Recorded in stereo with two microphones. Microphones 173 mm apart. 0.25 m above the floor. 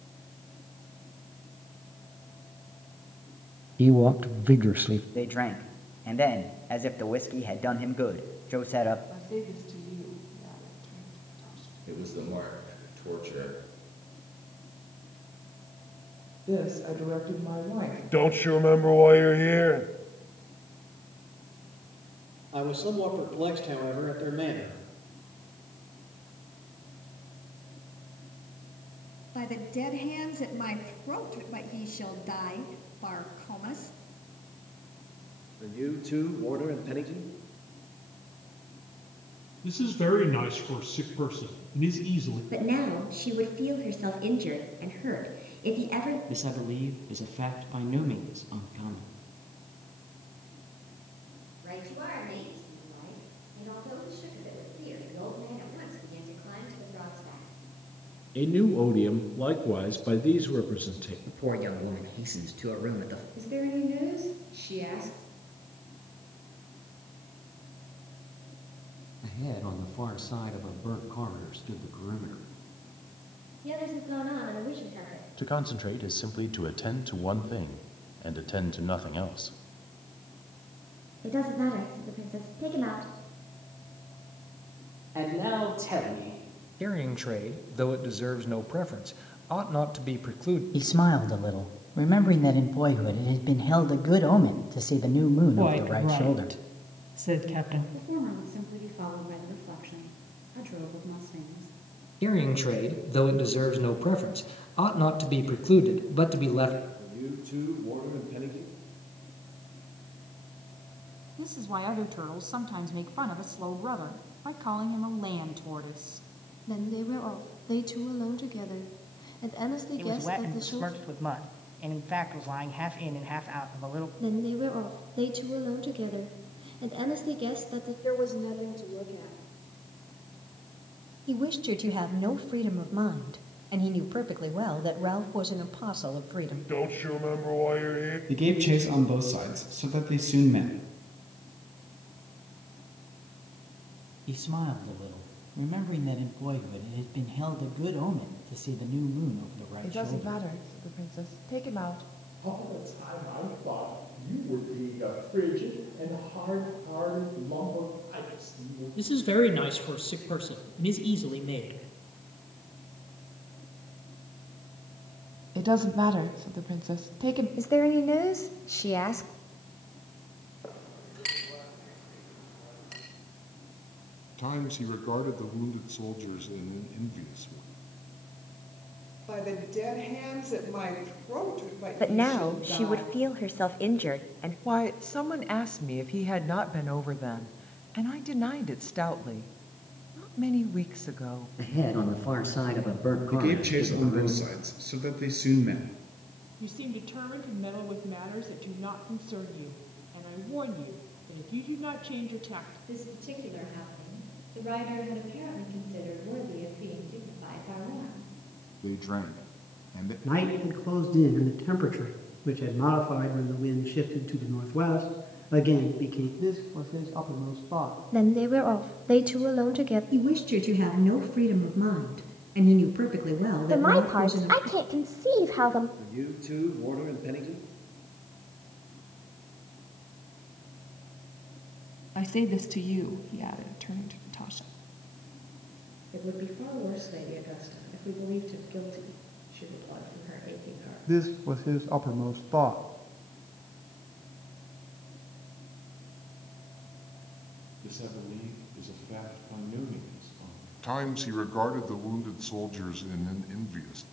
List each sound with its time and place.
3.8 s a man speaking: 10° right (ahead or behind), 1.1 m
5.2 s a man speaking: 10° left (ahead or behind), 1.4 m
9.1 s a woman speaking: 5° left (ahead or behind), 10 m
11.9 s a man speaking: 75° right (ahead or behind), 6.5 m
16.5 s a woman speaking: 20° right (ahead or behind), 7.5 m
18.1 s a man speaking: 10° left (ahead or behind), 1.1 m
22.5 s a man speaking: 40° right (ahead or behind), 6 m
29.4 s a woman speaking: 55° left (ahead or behind), 2.5 m
35.6 s a man speaking: centre (ahead or behind), 5 m
39.6 s a man speaking: 35° left (ahead or behind), 2 m
42.5 s a woman speaking: 60° right (ahead or behind), 3 m
46.3 s a man speaking: 45° right (ahead or behind), 2.5 m
51.6 s a woman speaking: 75° right (ahead or behind), 10 m
58.4 s a man speaking: 10° left (ahead or behind), 3 m
61.3 s a man speaking: 70° right (ahead or behind), 3 m
63.4 s a woman speaking: 75° right (ahead or behind), 6.5 m
69.2 s a man speaking: 25° left (ahead or behind), 2.5 m
73.6 s a woman speaking: 50° right (ahead or behind), 6 m
75.4 s a man speaking: 30° left (ahead or behind), 1.2 m
81.2 s a woman speaking: 15° right (ahead or behind), 3.5 m
85.2 s a man speaking: 15° right (ahead or behind), 7.5 m
86.8 s a man speaking: 5° right (ahead or behind), 1.3 m
90.7 s a man speaking: 25° left (ahead or behind), 1.5 m
95.6 s a woman speaking: 50° right (ahead or behind), 2.0 m
97.9 s a woman speaking: 65° right (ahead or behind), 4.5 m
102.2 s a man speaking: 35° left (ahead or behind), 2.5 m
107.0 s a man speaking: 50° right (ahead or behind), 5.5 m
111.4 s a woman speaking: 25° right (ahead or behind), 1.8 m
116.7 s a woman speaking: 25° left (ahead or behind), 2 m
120.0 s a man speaking: 10° right (ahead or behind), 1.6 m
124.2 s a woman speaking: 30° right (ahead or behind), 2.5 m
128.0 s a woman speaking: 25° left (ahead or behind), 4.5 m
131.3 s a woman speaking: 30° right (ahead or behind), 1.3 m
136.7 s a man speaking: 10° left (ahead or behind), 1.7 m
138.3 s a man speaking: 45° right (ahead or behind), 2 m
144.3 s a man speaking: 35° right (ahead or behind), 2.0 m
149.8 s a woman speaking: 25° left (ahead or behind), 1.3 m
152.4 s a man speaking: 65° right (ahead or behind), 10 m
159.0 s a man speaking: 30° left (ahead or behind), 3 m
165.6 s a woman speaking: 25° right (ahead or behind), 1.2 m
167.6 s a woman speaking: 15° left (ahead or behind), 0.9 m
170.6 s a clink: 5° left (ahead or behind), 7.5 m
174.4 s a man speaking: 45° left (ahead or behind), 1.8 m
179.3 s a woman speaking: centre (ahead or behind), 7 m
182.0 s a woman speaking: 10° left (ahead or behind), 1.0 m
184.7 s a woman speaking: 5° left (ahead or behind), 1.1 m
191.6 s a man speaking: 15° left (ahead or behind), 4 m
193.3 s a man speaking: 75° right (ahead or behind), 3.5 m
196.6 s a woman speaking: 30° right (ahead or behind), 2.5 m
202.9 s a woman speaking: 60° right (ahead or behind), 6.5 m
208.8 s a man speaking: 25° left (ahead or behind), 1.9 m
210.2 s a man speaking: 15° left (ahead or behind), 3.5 m
216.4 s a man speaking: 25° right (ahead or behind), 1.8 m
218.1 s a woman speaking: 10° right (ahead or behind), 1.0 m
220.1 s a woman speaking: 65° right (ahead or behind), 2 m
223.7 s a woman speaking: 20° right (ahead or behind), 1.0 m
226.0 s a man speaking: 60° right (ahead or behind), 3.5 m
232.2 s a woman speaking: 45° left (ahead or behind), 1.5 m
236.1 s a woman speaking: 75° right (ahead or behind), 6.5 m
241.1 s a man speaking: 20° right (ahead or behind), 1.0 m
247.8 s a man speaking: 55° right (ahead or behind), 6.5 m
250.8 s a man speaking: 5° left (ahead or behind), 1.7 m